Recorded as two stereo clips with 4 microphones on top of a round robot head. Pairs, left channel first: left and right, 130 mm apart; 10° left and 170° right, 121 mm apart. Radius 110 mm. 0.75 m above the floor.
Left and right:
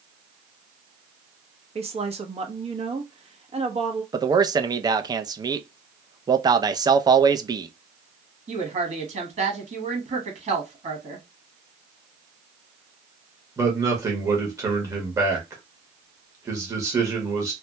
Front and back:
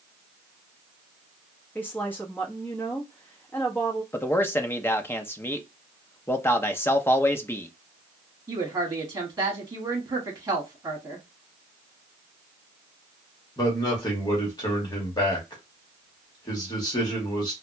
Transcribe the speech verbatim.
A slice of mutton, you know, and a bottle... But the worst enemy thou canst meet, wilt thou thyself always be. You would hardly attempt that if you were in perfect health, Arthur. But nothing would have turned him back. His decision was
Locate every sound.
1.8 s a woman speaking: 60° right, 1.1 m
4.1 s a man speaking: 50° right, 0.6 m
8.5 s a woman speaking: 110° right, 1.5 m
13.6 s a man speaking: 35° right, 1.4 m